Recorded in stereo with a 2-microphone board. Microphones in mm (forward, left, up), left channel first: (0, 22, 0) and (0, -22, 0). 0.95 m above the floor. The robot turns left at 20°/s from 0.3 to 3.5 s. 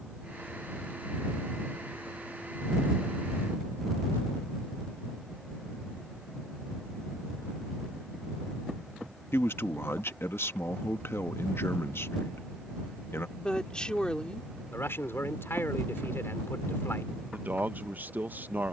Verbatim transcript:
He was to lodge at a small hotel in German Street. In a but surely... The Russians were entirely defeated and put to flight. The dogs were still snarling.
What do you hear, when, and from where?
9.3 s a man speaking: 75° left (ahead or behind)
13.4 s a woman speaking: 20° left (ahead or behind)
14.7 s a man speaking: 70° left (ahead or behind)
17.3 s a man speaking: 45° right (ahead or behind)